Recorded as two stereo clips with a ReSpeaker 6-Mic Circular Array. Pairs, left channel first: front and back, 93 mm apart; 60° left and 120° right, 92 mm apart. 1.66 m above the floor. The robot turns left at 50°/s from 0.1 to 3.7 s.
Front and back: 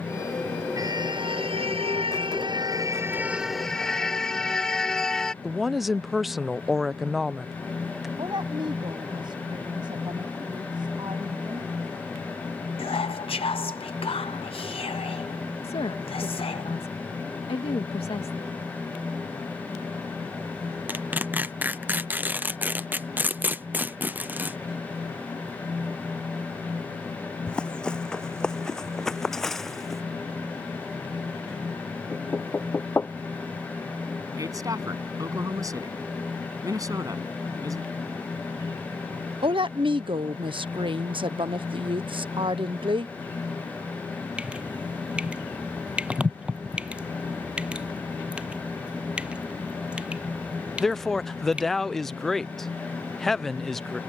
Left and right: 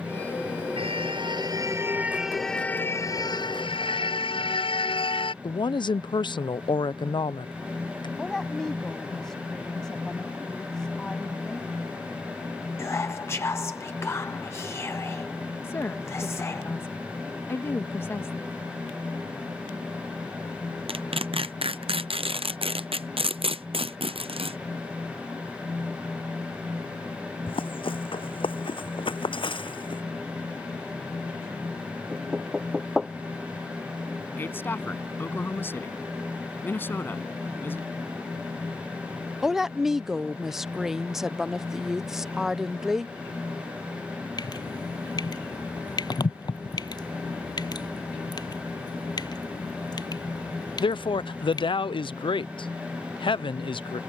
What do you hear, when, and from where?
0.8 s a car horn: 130° right; by 5.3 s 85° left
5.4 s a woman speaking: 90° left
8.2 s a woman speaking: 145° left
12.8 s whispering: straight ahead
15.6 s a woman speaking: 5° right
20.9 s tearing paper: 110° right
27.5 s running footsteps: 80° left; by 30.0 s 90° left
32.1 s knocking: 40° right
34.4 s a woman speaking: 130° left
39.4 s a woman speaking: 155° left
44.4 s dripping: 100° left
50.8 s a man speaking: 85° left